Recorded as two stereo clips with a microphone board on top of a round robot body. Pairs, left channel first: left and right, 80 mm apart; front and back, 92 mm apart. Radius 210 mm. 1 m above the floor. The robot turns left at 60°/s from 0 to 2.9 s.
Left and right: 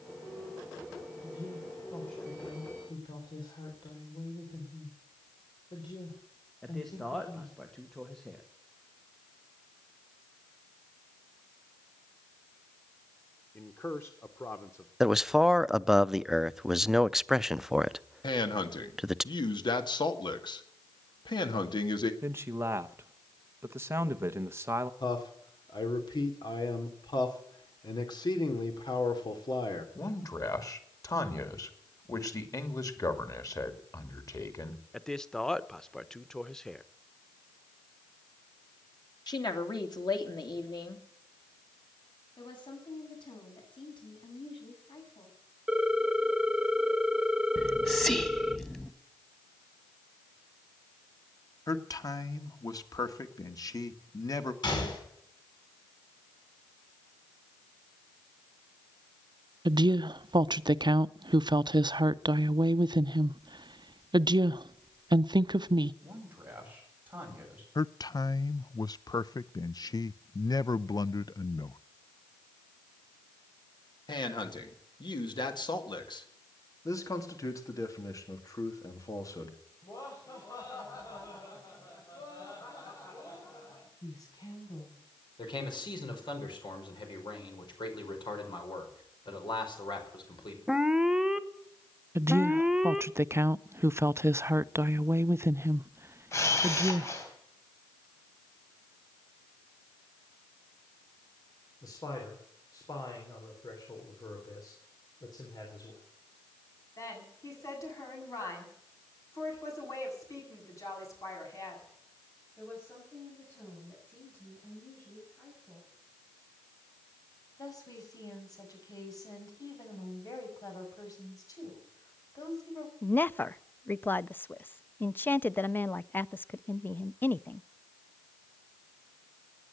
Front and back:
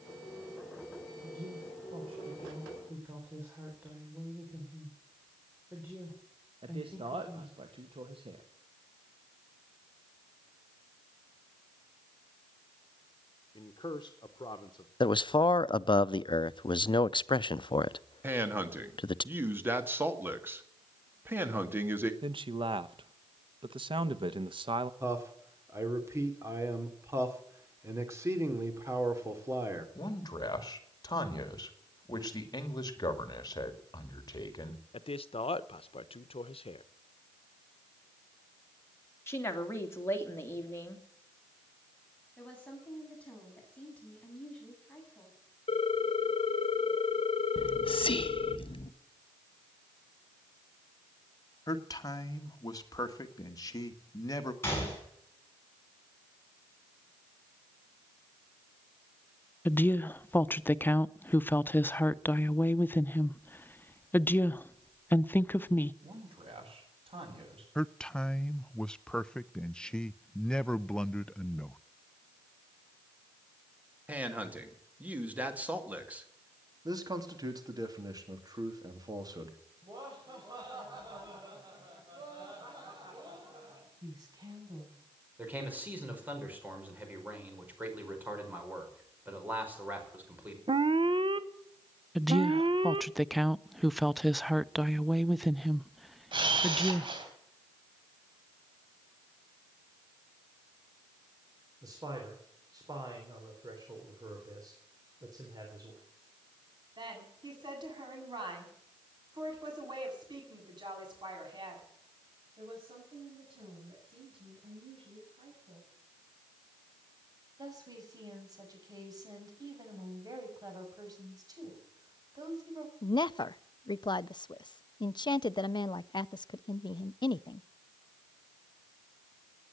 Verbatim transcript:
He felt his heart die away within him. Adieu. At this thought, Passepartout tore his hair. In Kursk, a province of that was far above the earth, was no expression for it. Panhunting, to the t used at salt licks. Panhunting is a... Then she laughed, but the sound of it in the silence... Puff, I repeat, I am Puff, an exceedingly powerful flyer. One dress, Tanya's, which the English governess had undertaken. At this thought, Passepartout tore his hair. She never reads late in the evening. There was something in the tone that seemed to me unusually frightful. See. Her time was perfect and she never... Adieu, faltered the Count, who felt his heart die away within him. Adieu, and think of me. One dress, Tanya's. Her time was perfect and she never blundered a note. Panhunting, used at salt licks. This constitutes the definition of truth and falsehood. These candles. There came a season of thunderstorms and heavy rain, which greatly retarded my work, but at last the raft was completed. Adieu, faltered the Count, who felt his heart die away within him. Adieu. The spider, spying on the threshold of her abyss, lets him have his way. Then he said to her in rhyme, for it was a way of speaking the jolly squire had. There was something in the tone that seemed to me unusually frightful. Thus we see in such a case, and even among very clever persons too, those who were... Never, replied the Swiss, enchanted that a man like Athos could envy him anything.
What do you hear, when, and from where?
1.2 s a woman speaking: 150° right, 4 m; by 7.6 s 110° left, 4 m
6.6 s a man speaking: 175° left, 1.9 m
13.6 s a man speaking: 35° left, 1.5 m
15.0 s a man speaking: 5° right, 0.7 m
18.2 s a man speaking: 115° left, 1.9 m
22.2 s a man speaking: 150° right, 1.0 m
25.0 s a man speaking: 120° left, 3 m
29.9 s a man speaking: 45° left, 2.5 m
34.9 s a man speaking: 5° left, 0.9 m
39.3 s a woman speaking: 60° left, 3 m
42.4 s a woman speaking: 75° left, 8 m
45.7 s a ringtone: 10° right, 0.5 m
47.6 s whispering: 10° left, 1.5 m
51.7 s a man speaking: 50° left, 1.7 m
54.6 s a gunshot: 65° left, 8 m
59.6 s a woman speaking: 70° right, 0.6 m
66.0 s a man speaking: 160° right, 7.5 m
67.8 s a man speaking: 80° left, 0.6 m
74.1 s a man speaking: 105° left, 3 m
76.8 s a man speaking: 135° left, 3 m
79.8 s laughter: 135° left, 6.5 m
84.0 s a woman speaking: 130° left, 8 m
85.4 s a man speaking: 110° left, 5.5 m
90.7 s an alarm: 170° right, 1.2 m
92.2 s a woman speaking: 90° right, 0.7 m
96.3 s a camera shutter: 145° left, 3 m
101.8 s a man speaking: 130° left, 4 m
107.0 s a woman speaking: 140° left, 8.5 m
112.6 s a woman speaking: 155° left, 7 m
117.6 s a woman speaking: 130° left, 7 m
123.0 s a woman speaking: 25° left, 0.6 m